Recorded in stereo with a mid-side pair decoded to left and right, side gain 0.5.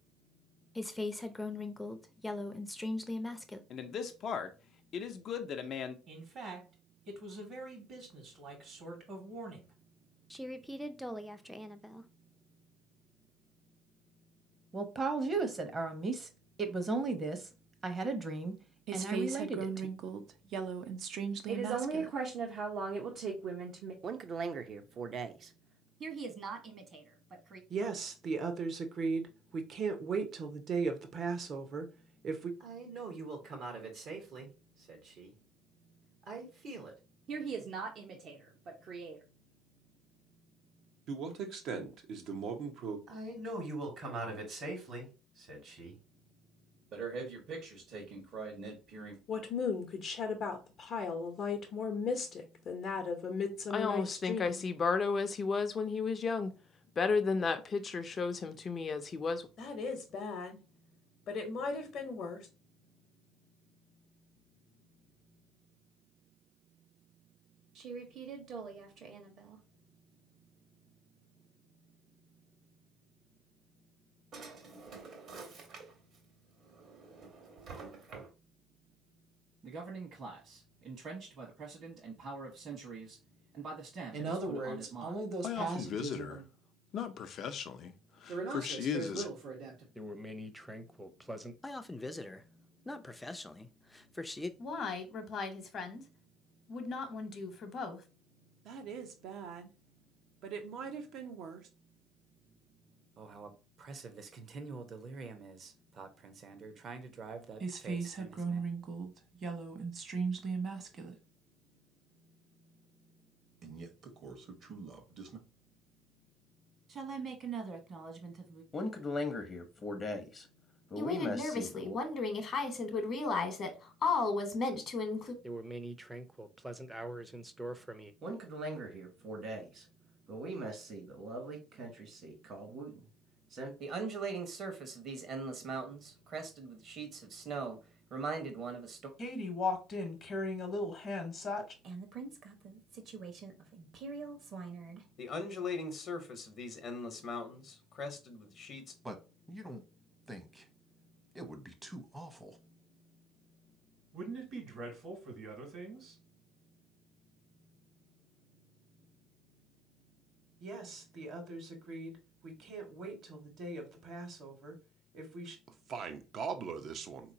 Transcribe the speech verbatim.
His face had grown wrinkled, yellow, and strangely emasculate. And in this part, it is good that a man... In fact, it was a very businesslike sort of warning. She repeated dully after Annabelle. Well, pardieu, said Aramis. It was only this. I had a dream, His and face I related had grown it to... wrinkled, yellow, and strangely emasculate. It is only a question of how long it will take women to make... One could linger here four days. Here he is not imitator, but cre... Yes, the others agreed. We can't wait till the day of the Passover. If we... I know you will come out of it safely, said she. I feel it. Here he is not imitator, but creator. To what extent is the modern pro... I know you will come out of it safely, said she. Better have your pictures taken, cried Ned, peering. What moon could shed about the pile a light more mystic than that of a midsummer I almost think dream? I see Bardo as he was when he was young. Better than that picture shows him to me as he was. That is bad, but it might have been worse. She repeated dully after Annabelle. The governing class, entrenched by the precedent and power of centuries, and by the stamp. In other words, only those I often visit her, not professionally, for she is as... For there were many tranquil, pleasant... I often visit her, not professionally, for she... Why, replied his friend, would not one do for both? That is bad, but it might have been worse. Oh, how oppressive this continual delirium is, thought Prince Andrew, trying to drive that His face, face had grown wrinkled, yellow, and strangely emasculate. And yet the course of true love does not... Shall I make another acknowledgement of... One could linger here four days. He waited nervously, wondering if Hyacinth would realize that all was meant to include... There were many tranquil, pleasant hours in store for me. One could linger here four days, but we must see the lovely country seat called Wootton. So the undulating surface of these endless mountains, crested with sheets of snow, reminded one of a story. Katie walked in carrying a little hand satch. And the prince got the situation of imperial swineherd. The undulating surface of these endless mountains, crested with sheets... But you don't think it would be too awful? Wouldn't it be dreadful for the other things? Yes, the others agreed. We can't wait till the day of the Passover. If we sh... A fine gobbler, this one.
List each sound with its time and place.
0.8 s a woman speaking: 15° left, 0.6 m
3.7 s a man speaking: 55° left, 0.5 m
6.1 s a man speaking: 55° right, 1.5 m
10.3 s a woman speaking: 5° left, 0.5 m
14.7 s a woman speaking: 25° right, 0.9 m
18.9 s a woman speaking: 60° right, 0.7 m
21.5 s a woman speaking: 60° right, 0.9 m
24.0 s a man speaking: 45° right, 0.7 m
26.0 s a woman speaking: 45° right, 1.3 m
27.7 s a woman speaking: 50° right, 0.9 m
32.6 s a man speaking: 65° right, 1.1 m
37.3 s a woman speaking: 50° right, 0.8 m
41.1 s a man speaking: 70° right, 0.9 m
43.1 s a man speaking: 60° right, 1.6 m
46.9 s a man speaking: 60° right, 1.3 m
49.3 s a woman speaking: 60° left, 0.7 m
53.7 s a woman speaking: 40° left, 0.6 m
59.6 s a woman speaking: 60° left, 0.9 m
67.8 s a woman speaking: 60° right, 1.3 m
74.3 s a drawer: 60° right, 1.4 m
79.6 s a man speaking: 45° right, 1.3 m
84.1 s a woman speaking: 60° right, 1.5 m
85.4 s a man speaking: 60° left, 0.6 m
88.3 s a man speaking: 70° right, 1.2 m
90.0 s a man speaking: 5° right, 0.7 m
91.6 s a man speaking: 15° left, 0.5 m
94.6 s a woman speaking: 55° left, 1.0 m
98.7 s a woman speaking: 70° right, 0.9 m
103.2 s a man speaking: 45° right, 0.9 m
107.6 s a woman speaking: 45° right, 1.2 m
113.6 s a man speaking: 55° right, 1.2 m
116.9 s a woman speaking: 45° right, 1.3 m
118.7 s a man speaking: 35° left, 0.8 m
121.0 s a woman speaking: 55° left, 1.0 m
125.4 s a man speaking: 10° right, 0.6 m
128.2 s a man speaking: 55° right, 1.7 m
133.8 s a man speaking: 50° right, 1.2 m
139.2 s a woman speaking: 50° left, 0.9 m
141.8 s a woman speaking: 55° right, 1.2 m
145.2 s a man speaking: 55° left, 0.9 m
149.0 s a man speaking: 10° right, 0.8 m
154.1 s a man speaking: 60° right, 1.7 m
160.6 s a woman speaking: 60° right, 1.6 m
165.7 s a man speaking: 55° right, 0.7 m